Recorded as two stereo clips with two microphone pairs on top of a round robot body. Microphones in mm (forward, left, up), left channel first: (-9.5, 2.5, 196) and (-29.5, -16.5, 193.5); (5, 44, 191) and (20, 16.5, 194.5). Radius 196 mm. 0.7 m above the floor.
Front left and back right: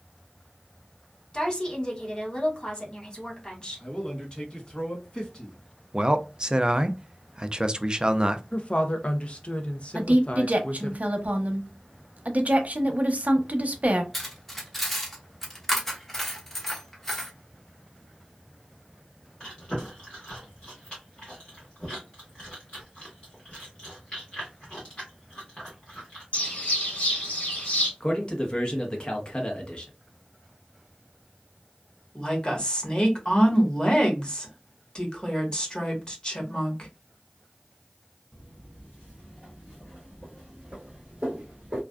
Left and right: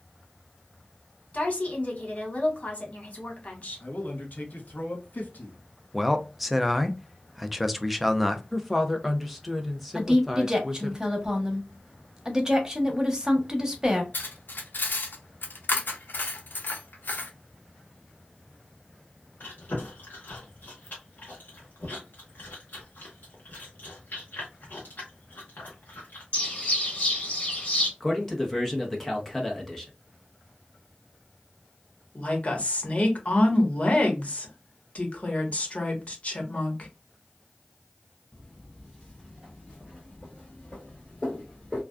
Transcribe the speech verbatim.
Darcy indicated a little closet near his workbench. I will undertake to throw up fifty. Well, said I, I trust we shall not. Her father understood and sympathized with him. A deep dejection fell upon them, a dejection that would have sunk to despair. According to the version of the Calcutta edition. Like a snake on legs, declared Striped Chipmunk.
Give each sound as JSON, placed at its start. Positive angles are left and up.
{"t": 1.3, "sound": "a woman speaking", "azimuth_deg": 105, "distance_m": 1.6}
{"t": 3.8, "sound": "a man speaking", "azimuth_deg": 105, "distance_m": 1.6}
{"t": 5.9, "sound": "a man speaking", "azimuth_deg": -160, "distance_m": 0.6}
{"t": 8.5, "sound": "a woman speaking", "azimuth_deg": 40, "distance_m": 0.7}
{"t": 9.9, "sound": "a woman speaking", "azimuth_deg": -135, "distance_m": 0.9}
{"t": 14.1, "sound": "cutlery clinking", "azimuth_deg": 130, "distance_m": 0.6}
{"t": 19.4, "sound": "chewing", "azimuth_deg": 95, "distance_m": 0.6}
{"t": 26.3, "sound": "a bird", "azimuth_deg": 75, "distance_m": 1.4}
{"t": 28.0, "sound": "a man speaking", "azimuth_deg": 65, "distance_m": 1.1}
{"t": 32.1, "sound": "a woman speaking", "azimuth_deg": 100, "distance_m": 1.3}
{"t": 38.3, "sound": "footsteps", "azimuth_deg": 30, "distance_m": 1.4}